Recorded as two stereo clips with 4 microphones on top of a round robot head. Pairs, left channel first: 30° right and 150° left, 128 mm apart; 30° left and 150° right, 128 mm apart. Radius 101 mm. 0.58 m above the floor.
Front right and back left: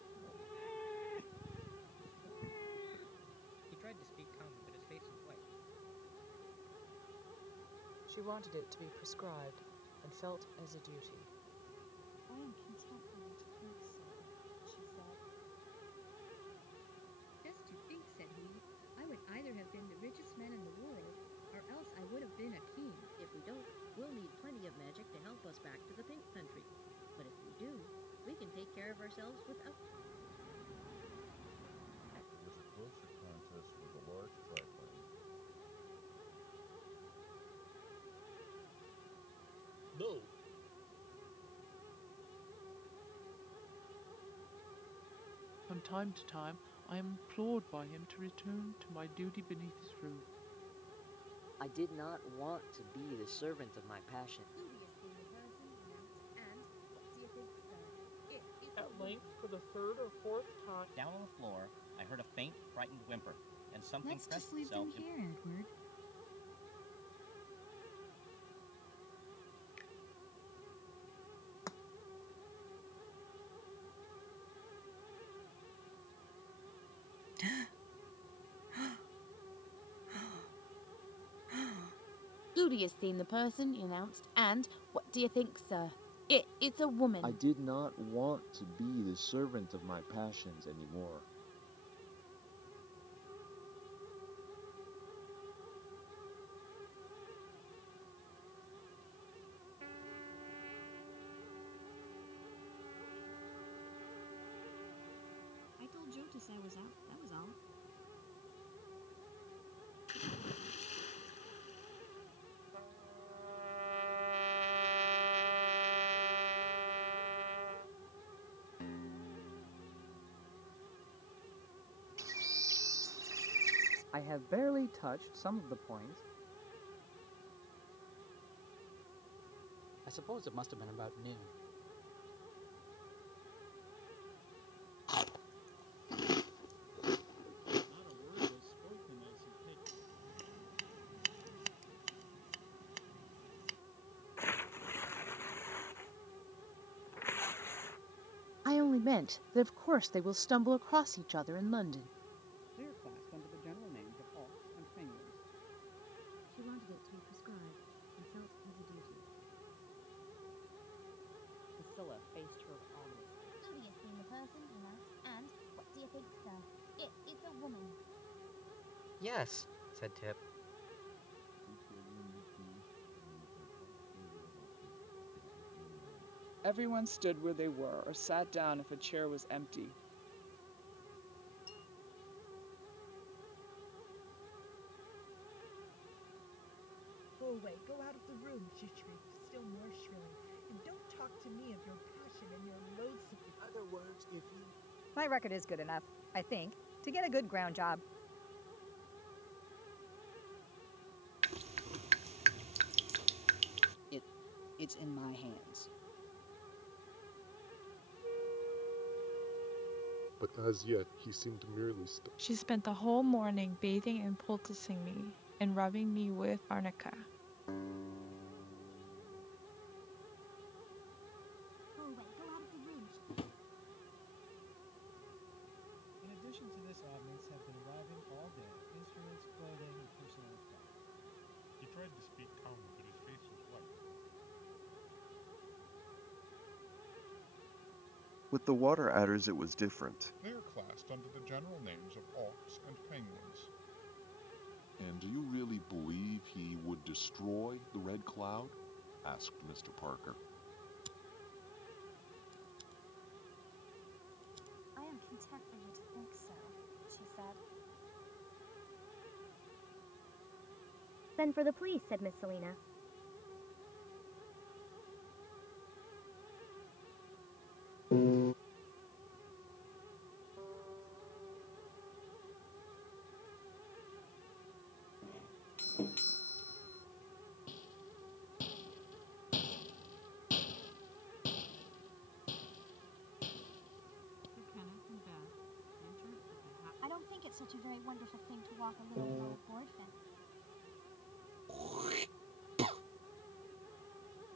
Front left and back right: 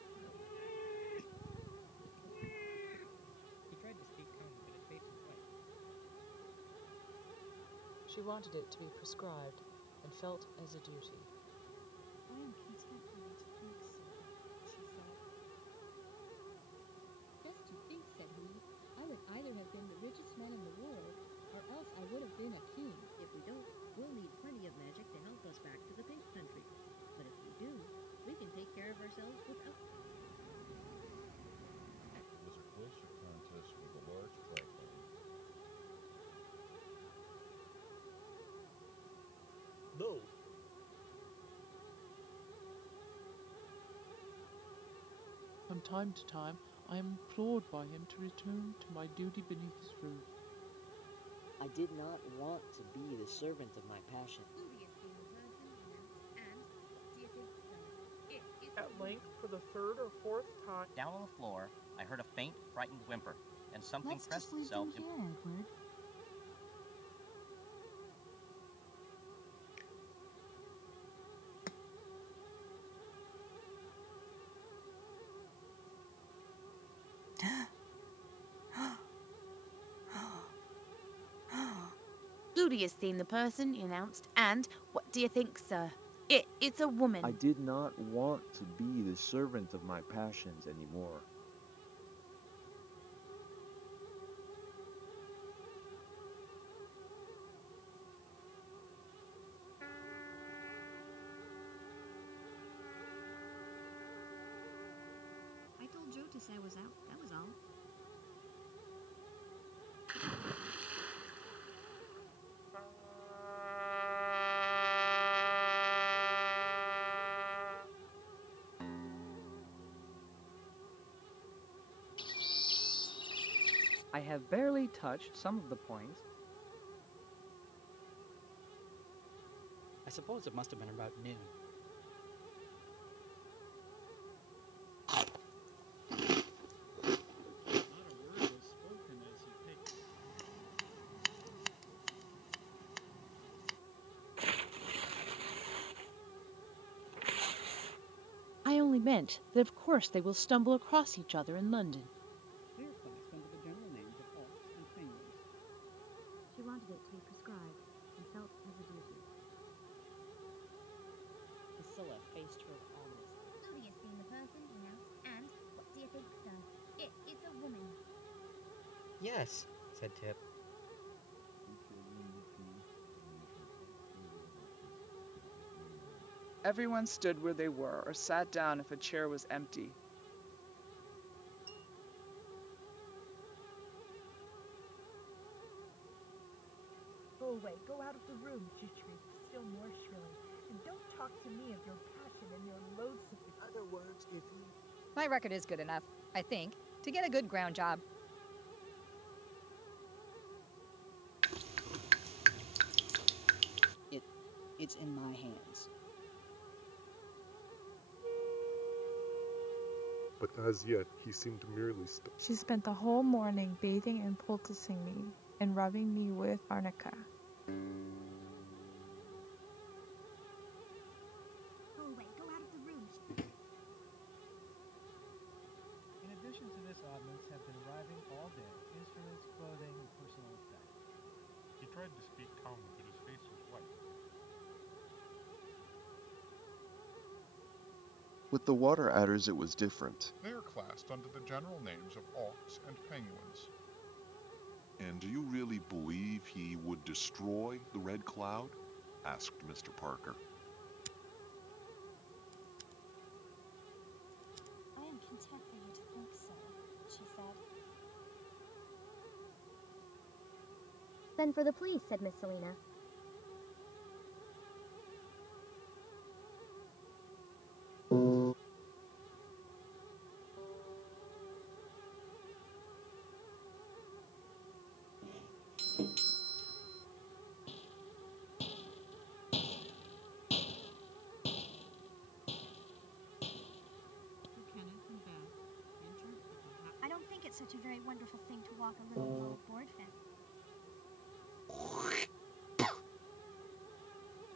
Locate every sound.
0.1 s a cat meowing: 55° left; by 3.4 s 15° left
3.7 s a man speaking: 60° left
8.1 s a woman speaking: 85° left
12.3 s a woman speaking: 20° left
17.4 s a woman speaking: 20° right
23.2 s a woman speaking: 55° left
29.8 s footsteps: 125° right; by 32.2 s 135° right
32.3 s a man speaking: 145° right
34.6 s a finger snap: 115° left
39.9 s a man speaking: 100° left
45.7 s a woman speaking: 135° right
51.6 s a man speaking: 50° left
54.6 s a woman speaking: 35° left
58.8 s a woman speaking: 80° right
61.0 s a man speaking: 120° left
64.0 s a woman speaking: 30° right
69.8 s a finger snap: 50° left
71.7 s chopping: 35° left
77.4 s a gasp: 145° left
82.6 s a woman speaking: 60° right
87.2 s a man speaking: 160° left
93.2 s a flute: 75° left
99.8 s a trumpet: 100° left
105.8 s a woman speaking: 170° right
110.1 s a splash: 70° right
112.7 s a trumpet: 115° left
118.8 s a guitar: 55° right
122.2 s a bird: 80° left
124.1 s a man speaking: 115° left
130.1 s a man speaking: 160° right
135.1 s chewing: 90° right
137.9 s a man speaking: 160° right
139.9 s scissors: 120° left
144.4 s tearing paper: 105° right
148.7 s a woman speaking: 165° right
152.8 s a man speaking: 50° left
156.5 s a woman speaking: 135° left
161.8 s a woman speaking: 110° right
163.6 s a woman speaking: 30° left
169.2 s a man speaking: 50° left
171.7 s a man speaking: 150° right
176.6 s a woman speaking: 120° left
181.7 s a bell: 75° right
187.4 s a woman speaking: 45° right
193.5 s a man speaking: 90° left
195.2 s a woman speaking: 60° right
201.4 s dripping: straight behind
204.1 s a man speaking: straight ahead
208.2 s a flute: 170° left
210.4 s a man speaking: 100° left
212.4 s a woman speaking: 55° left
217.7 s a guitar: 35° left
222.0 s a woman speaking: 160° right
223.3 s a drawer: 20° left
226.2 s a man speaking: 110° left
231.8 s a man speaking: 50° right
238.5 s a man speaking: 160° right
240.4 s a man speaking: 120° left
245.0 s a man speaking: 60° right
251.1 s scissors: 160° right
255.0 s a woman speaking: 75° left
261.4 s a woman speaking: 80° left
268.1 s a piano: 30° right
270.6 s a guitar: 80° left
275.2 s a doorbell: 105° right
277.7 s a rattle: 10° right
284.6 s a woman speaking: 135° right
287.0 s a woman speaking: 155° right
289.2 s a piano: 170° left
291.7 s throat clearing: 115° left